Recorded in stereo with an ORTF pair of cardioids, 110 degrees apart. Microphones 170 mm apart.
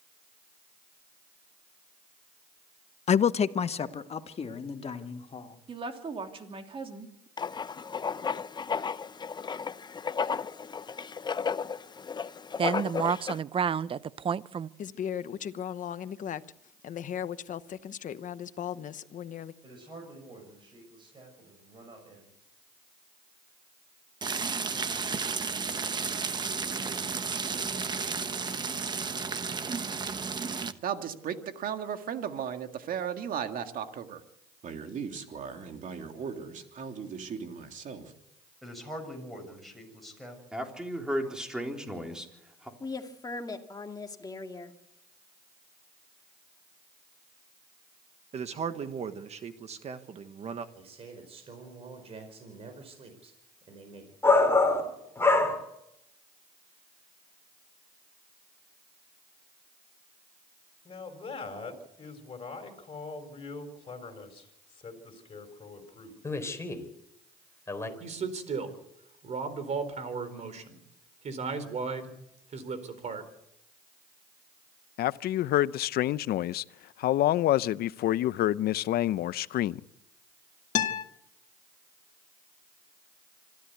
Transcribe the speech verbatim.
I will take my supper up here in the dining hall. He left the watch with my cousin. Then the marks on the ground at the point from his beard, which had grown long in neglect, and the hair which fell thick and straight round his baldness, were nearly... It is hardly more than a shapeless scaffolding run up in. Thou didst break the crown of a friend of mine at the fair at Ely last October. By your leave, squire, and by your orders, I'll do the shooting myself. It is hardly more than a shapeless scaffold. After you heard the strange noise... How... We affirm it on this barrier. It is hardly more than a shapeless scaffolding run up. They say that Stonewall Jackson never sleeps, and they make it. Now that is what I call real cleverness, said the Scarecrow approved. Who is she? I like. He stood still, robbed of all power of motion, his eyes wide, his lips apart. After you heard the strange noise, how long was it before you heard Miss Langmore scream?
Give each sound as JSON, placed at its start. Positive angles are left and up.
{"t": 3.1, "sound": "a man speaking", "azimuth_deg": 40, "distance_m": 0.6}
{"t": 5.7, "sound": "a woman speaking", "azimuth_deg": -35, "distance_m": 3.0}
{"t": 7.4, "sound": "writing", "azimuth_deg": 25, "distance_m": 0.6}
{"t": 12.6, "sound": "a woman speaking", "azimuth_deg": -35, "distance_m": 0.7}
{"t": 14.8, "sound": "a woman speaking", "azimuth_deg": 50, "distance_m": 1.0}
{"t": 19.6, "sound": "a man speaking", "azimuth_deg": -30, "distance_m": 7.0}
{"t": 24.2, "sound": "boiling", "azimuth_deg": -25, "distance_m": 1.1}
{"t": 30.8, "sound": "a man speaking", "azimuth_deg": -60, "distance_m": 1.8}
{"t": 34.6, "sound": "a man speaking", "azimuth_deg": -50, "distance_m": 3.5}
{"t": 38.6, "sound": "a man speaking", "azimuth_deg": 0, "distance_m": 6.5}
{"t": 40.5, "sound": "a man speaking", "azimuth_deg": -5, "distance_m": 4.0}
{"t": 42.8, "sound": "a woman speaking", "azimuth_deg": 20, "distance_m": 2.5}
{"t": 48.3, "sound": "a man speaking", "azimuth_deg": -40, "distance_m": 1.4}
{"t": 50.8, "sound": "a man speaking", "azimuth_deg": -35, "distance_m": 5.0}
{"t": 54.2, "sound": "a shout", "azimuth_deg": 15, "distance_m": 4.0}
{"t": 60.9, "sound": "a man speaking", "azimuth_deg": 30, "distance_m": 5.0}
{"t": 66.2, "sound": "a man speaking", "azimuth_deg": 15, "distance_m": 4.0}
{"t": 68.0, "sound": "a man speaking", "azimuth_deg": -40, "distance_m": 4.0}
{"t": 75.0, "sound": "a man speaking", "azimuth_deg": 65, "distance_m": 0.6}
{"t": 80.8, "sound": "a guitar", "azimuth_deg": 45, "distance_m": 1.8}